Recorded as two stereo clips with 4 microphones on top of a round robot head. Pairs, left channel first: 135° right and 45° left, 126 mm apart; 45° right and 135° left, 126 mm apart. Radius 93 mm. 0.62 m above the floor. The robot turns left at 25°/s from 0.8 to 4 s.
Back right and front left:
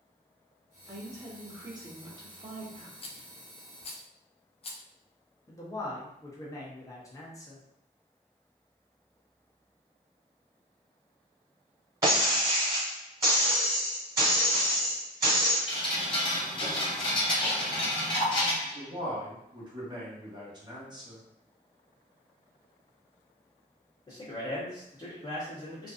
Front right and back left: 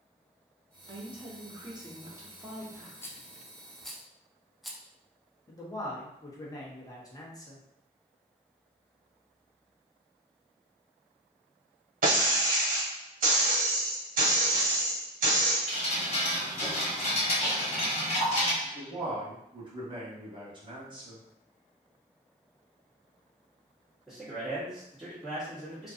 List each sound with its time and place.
0.9 s a woman speaking: 110° left, 1.1 m; by 2.9 s 60° left, 1.1 m
3.0 s a rattle: 110° right, 0.5 m; by 4.8 s 135° right, 0.5 m
5.5 s a man speaking: 85° right, 0.9 m
12.0 s breaking glass: 115° left, 1.2 m
15.7 s dripping: 80° right, 1.2 m
18.6 s a man speaking: 95° left, 1.3 m
24.1 s a man speaking: 145° right, 1.3 m